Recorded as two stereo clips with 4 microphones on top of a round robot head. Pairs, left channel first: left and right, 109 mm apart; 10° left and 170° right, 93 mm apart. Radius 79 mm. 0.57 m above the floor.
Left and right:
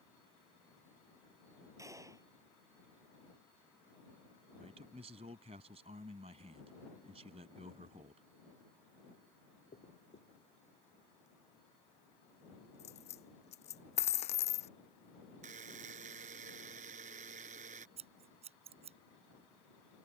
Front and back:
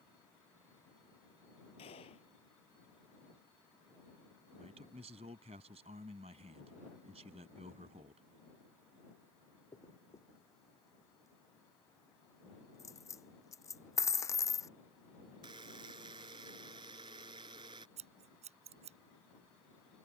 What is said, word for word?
I took Missus Oldcastle's arm in my hand, and she let go her hold.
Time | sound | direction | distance
1.8 | a gunshot | 30° right | ?
4.6 | a man speaking | 135° right | ?
9.7 | a dropped coin | 65° left | ?
15.4 | a buzzer | 115° right | ?
18.0 | scissors | 140° right | ?